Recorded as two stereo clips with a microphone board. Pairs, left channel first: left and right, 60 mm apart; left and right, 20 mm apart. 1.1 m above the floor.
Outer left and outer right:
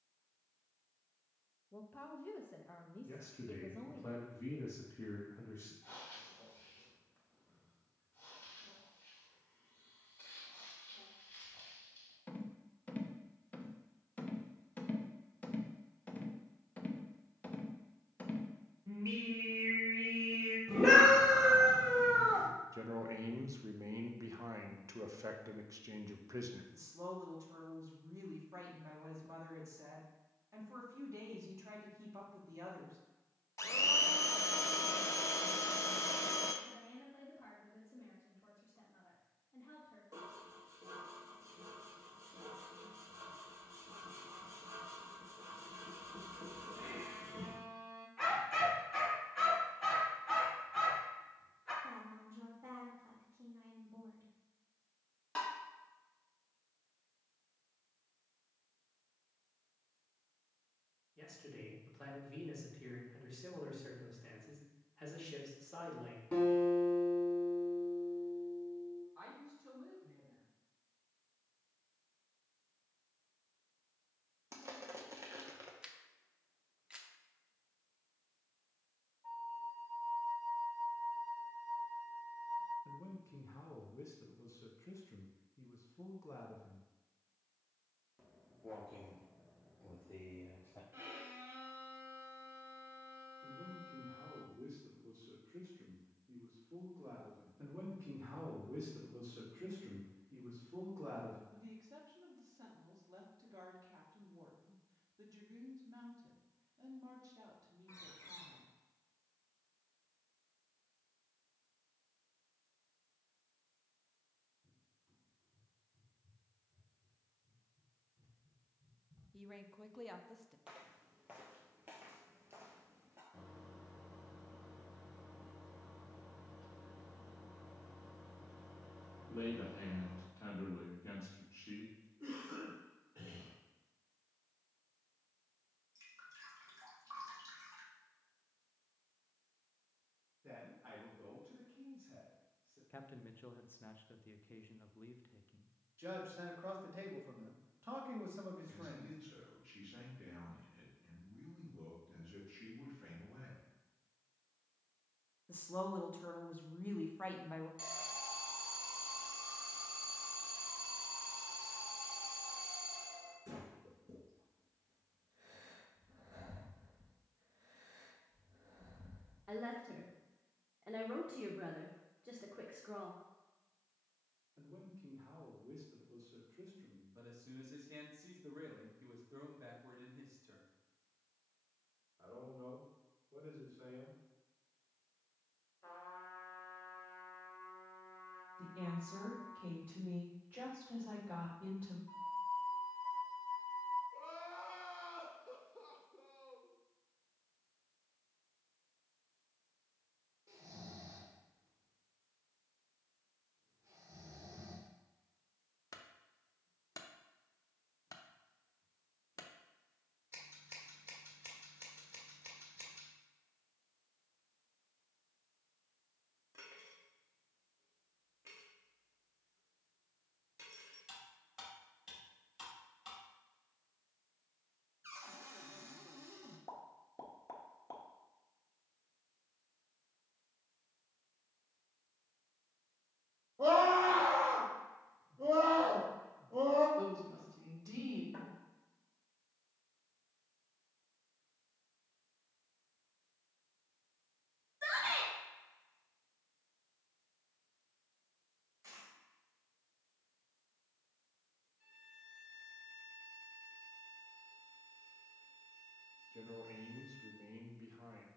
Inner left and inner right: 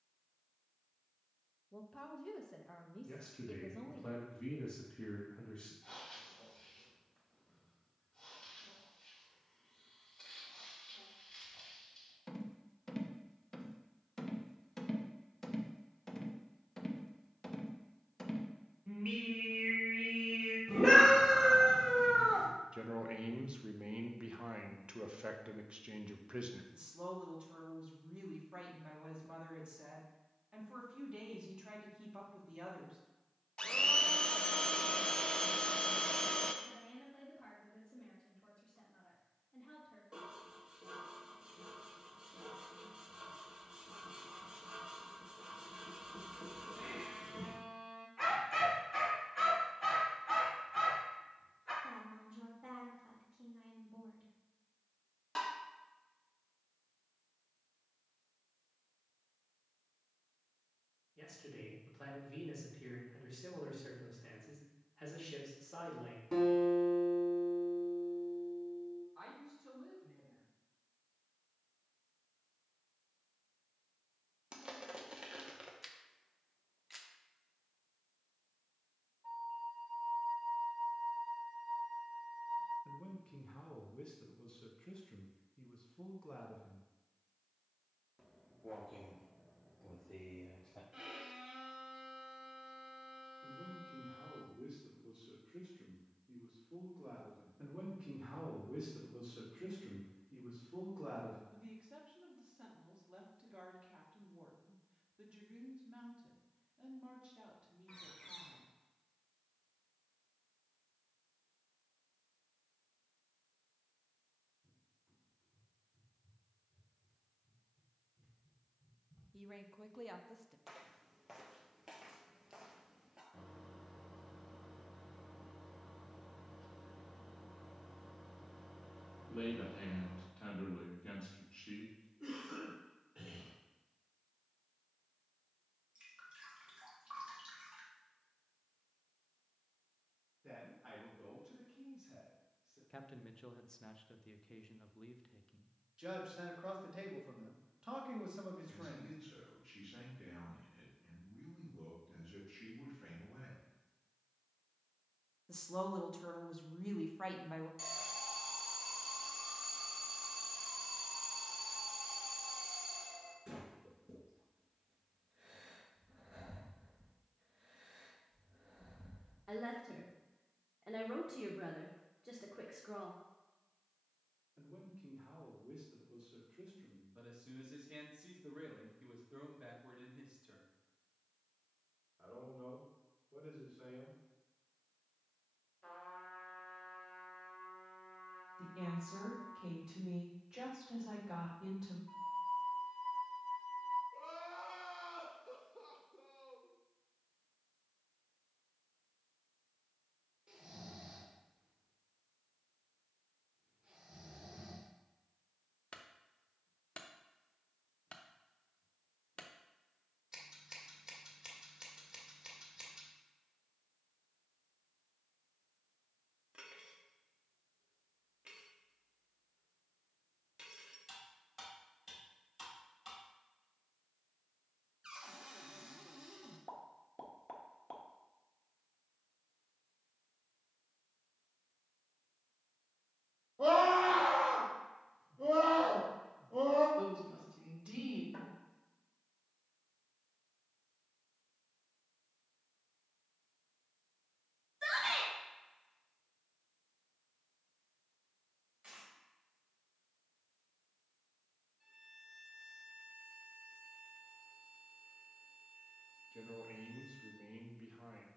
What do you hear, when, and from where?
1.7 s a woman speaking: 30° left (ahead or behind), 0.7 m
3.1 s a man speaking: 40° left (ahead or behind), 0.9 m
5.8 s breathing: 35° left (ahead or behind), 1.7 m
12.3 s a rattle: 25° left (ahead or behind), 0.6 m
18.9 s singing: 80° right, 2 m
20.7 s a scream: centre (ahead or behind), 2.5 m
22.7 s a man speaking: 65° right (ahead or behind), 0.8 m
26.7 s a woman speaking: 60° right (ahead or behind), 1.6 m
33.6 s a blender: 60° left (ahead or behind), 0.5 m
36.6 s a woman speaking: 40° left (ahead or behind), 1.5 m
40.1 s dishes clattering: 55° right (ahead or behind), 1.1 m
46.8 s a violin: 60° right (ahead or behind), 1.0 m
48.2 s a dog barking: centre (ahead or behind), 2.5 m
51.8 s a woman speaking: 55° right (ahead or behind), 2.5 m
55.4 s tapping: 20° left (ahead or behind), 1.7 m
61.2 s a man speaking: 5° left (ahead or behind), 2 m
66.3 s a guitar: 20° left (ahead or behind), 1.9 m
69.2 s a woman speaking: 25° right (ahead or behind), 3 m
74.5 s crushing: 50° right (ahead or behind), 0.9 m
75.8 s a camera shutter: 15° right (ahead or behind), 0.6 m
79.2 s a flute: 15° left (ahead or behind), 1.4 m
82.8 s a man speaking: 60° left (ahead or behind), 1.2 m
88.2 s footsteps: 10° right (ahead or behind), 2.5 m; by 90.8 s 35° left (ahead or behind), 2 m
90.9 s a violin: 45° right (ahead or behind), 1.4 m
93.4 s a man speaking: 65° right (ahead or behind), 2 m
97.6 s a man speaking: 55° right (ahead or behind), 2.5 m
101.5 s a woman speaking: 85° right, 1.6 m
107.9 s a bird: 60° left (ahead or behind), 1.8 m
114.6 s a cupboard door: 80° right, 2.5 m
119.3 s a woman speaking: centre (ahead or behind), 0.5 m
120.7 s footsteps: 15° right (ahead or behind), 2 m; by 123.2 s 45° right (ahead or behind), 1.6 m
123.3 s a microwave: 5° right (ahead or behind), 1.5 m
129.2 s a man speaking: 55° left (ahead or behind), 1.3 m
132.2 s a cough: 40° right (ahead or behind), 3 m
135.9 s dripping: 70° right (ahead or behind), 1.7 m
140.4 s a man speaking: 30° right (ahead or behind), 2.5 m
142.9 s a man speaking: 35° left (ahead or behind), 0.5 m
146.0 s a man speaking: 45° right (ahead or behind), 1.3 m
148.7 s a man speaking: 15° right (ahead or behind), 2.5 m
155.5 s a woman speaking: 30° left (ahead or behind), 0.7 m
157.8 s an alarm: 15° right (ahead or behind), 1.4 m
163.5 s breathing: 65° right (ahead or behind), 3 m
169.5 s a woman speaking: 20° right (ahead or behind), 0.9 m
174.6 s a man speaking: 65° right (ahead or behind), 2.5 m
177.2 s a man speaking: 60° right (ahead or behind), 1.5 m
182.2 s a man speaking: 65° right (ahead or behind), 3 m
185.8 s a trumpet: 55° left (ahead or behind), 1.8 m
188.6 s a woman speaking: 35° right (ahead or behind), 3 m
192.1 s a flute: 55° left (ahead or behind), 1.4 m
194.1 s crying: 15° left (ahead or behind), 1.1 m
200.5 s snoring: 65° right (ahead or behind), 1.3 m
205.9 s a clunk: 75° left (ahead or behind), 0.6 m
210.3 s scissors: 40° right (ahead or behind), 1.5 m
216.5 s cutlery clinking: 60° right (ahead or behind), 1.2 m
221.1 s cutlery clinking: 10° right (ahead or behind), 3 m
225.0 s a cupboard door: 45° right (ahead or behind), 0.9 m
226.7 s a pop: 65° left (ahead or behind), 0.9 m
233.6 s a scream: 60° right (ahead or behind), 1.7 m
237.0 s a woman speaking: 70° right (ahead or behind), 2 m
238.3 s knocking: 15° right (ahead or behind), 3 m
244.8 s a shout: 40° right (ahead or behind), 2.5 m
248.8 s a dropped coin: 65° right (ahead or behind), 3 m
251.8 s a violin: 10° right (ahead or behind), 2 m
256.3 s a man speaking: 75° right (ahead or behind), 1.3 m